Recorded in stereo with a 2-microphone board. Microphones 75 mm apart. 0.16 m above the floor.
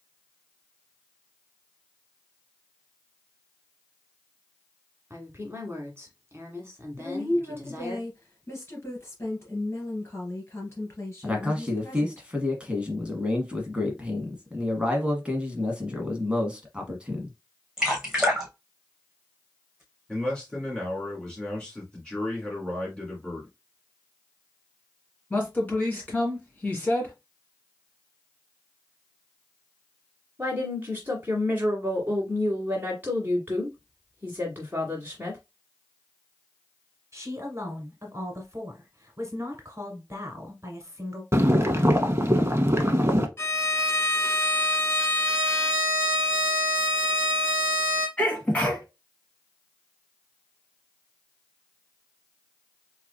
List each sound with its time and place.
5.1 s a woman speaking: 30° right (ahead or behind), 1.3 m
7.0 s a woman speaking: 35° left (ahead or behind), 2.5 m
11.2 s a man speaking: 15° right (ahead or behind), 1.1 m
17.8 s dripping: 5° right (ahead or behind), 2 m
20.1 s a man speaking: 15° left (ahead or behind), 2 m
25.3 s a man speaking: 25° left (ahead or behind), 2 m
30.4 s a woman speaking: 25° right (ahead or behind), 1.5 m
37.1 s a woman speaking: 40° right (ahead or behind), 1.5 m
41.3 s boiling: 35° right (ahead or behind), 0.5 m
43.4 s a violin: 30° left (ahead or behind), 1.1 m
48.2 s a sneeze: 15° left (ahead or behind), 1.1 m